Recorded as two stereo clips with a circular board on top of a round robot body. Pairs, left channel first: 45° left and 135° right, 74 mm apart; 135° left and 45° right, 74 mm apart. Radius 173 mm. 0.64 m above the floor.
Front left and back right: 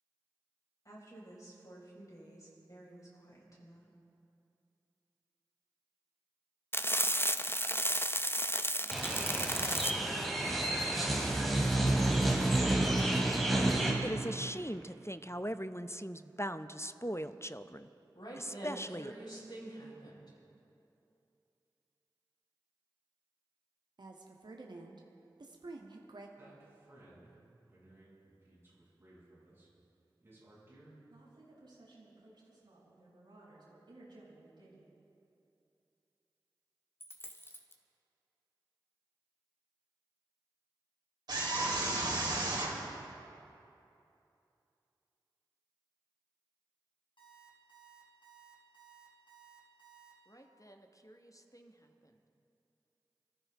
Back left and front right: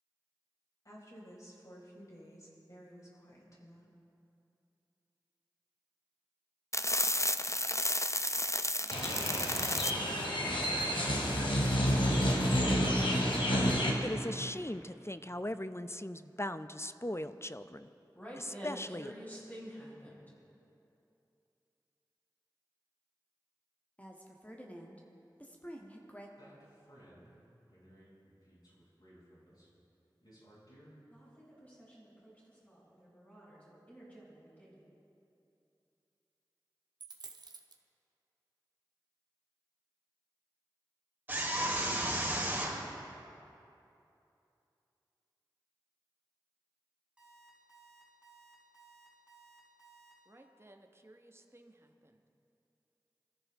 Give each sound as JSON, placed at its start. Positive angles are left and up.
{"t": 0.8, "sound": "a woman speaking", "azimuth_deg": 90, "distance_m": 4.5}
{"t": 6.7, "sound": "frying", "azimuth_deg": 100, "distance_m": 0.7}
{"t": 8.9, "sound": "a bird", "azimuth_deg": 135, "distance_m": 2.0}
{"t": 14.0, "sound": "a woman speaking", "azimuth_deg": 90, "distance_m": 0.7}
{"t": 18.1, "sound": "a woman speaking", "azimuth_deg": 70, "distance_m": 5.0}
{"t": 24.0, "sound": "a woman speaking", "azimuth_deg": -155, "distance_m": 1.4}
{"t": 26.4, "sound": "a man speaking", "azimuth_deg": 165, "distance_m": 7.0}
{"t": 31.1, "sound": "a woman speaking", "azimuth_deg": -155, "distance_m": 7.0}
{"t": 37.0, "sound": "a dropped coin", "azimuth_deg": -15, "distance_m": 1.1}
{"t": 41.3, "sound": "a scream", "azimuth_deg": -110, "distance_m": 4.0}
{"t": 47.2, "sound": "an alarm clock", "azimuth_deg": 35, "distance_m": 4.0}
{"t": 50.2, "sound": "a woman speaking", "azimuth_deg": 5, "distance_m": 1.4}